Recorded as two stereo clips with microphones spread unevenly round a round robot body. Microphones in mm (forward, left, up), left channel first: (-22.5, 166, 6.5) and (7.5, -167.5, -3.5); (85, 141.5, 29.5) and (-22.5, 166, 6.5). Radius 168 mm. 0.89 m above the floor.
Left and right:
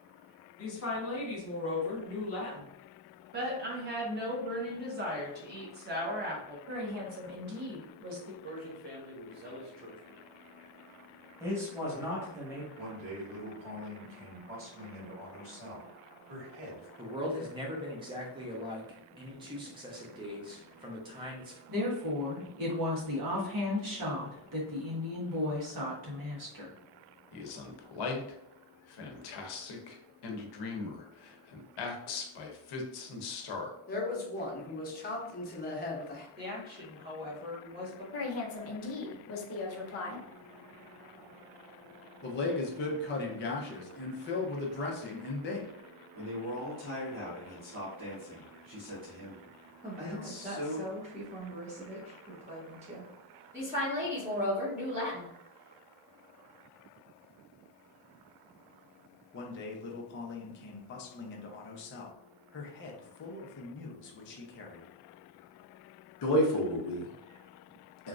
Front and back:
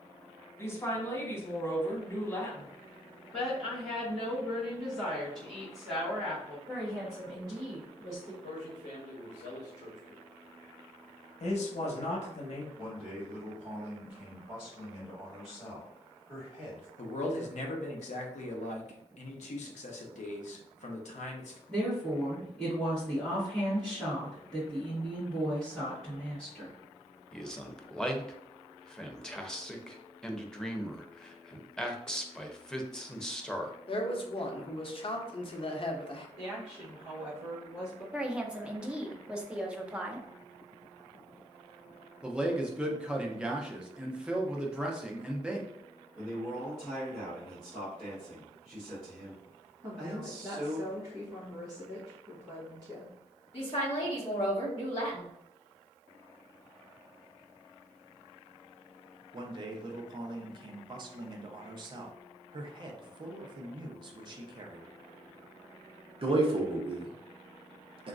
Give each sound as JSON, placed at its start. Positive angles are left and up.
{"t": 0.6, "sound": "a woman speaking", "azimuth_deg": 60, "distance_m": 1.2}
{"t": 3.3, "sound": "a woman speaking", "azimuth_deg": -145, "distance_m": 1.1}
{"t": 6.7, "sound": "a woman speaking", "azimuth_deg": -125, "distance_m": 1.1}
{"t": 8.4, "sound": "a man speaking", "azimuth_deg": -25, "distance_m": 0.8}
{"t": 11.4, "sound": "a man speaking", "azimuth_deg": -5, "distance_m": 0.9}
{"t": 12.8, "sound": "a man speaking", "azimuth_deg": -135, "distance_m": 1.7}
{"t": 17.0, "sound": "a man speaking", "azimuth_deg": -10, "distance_m": 0.6}
{"t": 21.7, "sound": "a woman speaking", "azimuth_deg": -105, "distance_m": 1.3}
{"t": 27.3, "sound": "a man speaking", "azimuth_deg": 75, "distance_m": 0.8}
{"t": 33.9, "sound": "a man speaking", "azimuth_deg": 35, "distance_m": 0.7}
{"t": 36.4, "sound": "a woman speaking", "azimuth_deg": -145, "distance_m": 1.3}
{"t": 38.1, "sound": "a woman speaking", "azimuth_deg": 110, "distance_m": 0.6}
{"t": 42.2, "sound": "a man speaking", "azimuth_deg": 120, "distance_m": 0.6}
{"t": 46.1, "sound": "a man speaking", "azimuth_deg": -130, "distance_m": 1.5}
{"t": 49.8, "sound": "a woman speaking", "azimuth_deg": -150, "distance_m": 1.0}
{"t": 53.5, "sound": "a woman speaking", "azimuth_deg": -5, "distance_m": 0.8}
{"t": 59.3, "sound": "a man speaking", "azimuth_deg": 150, "distance_m": 0.7}
{"t": 66.2, "sound": "a man speaking", "azimuth_deg": 130, "distance_m": 0.8}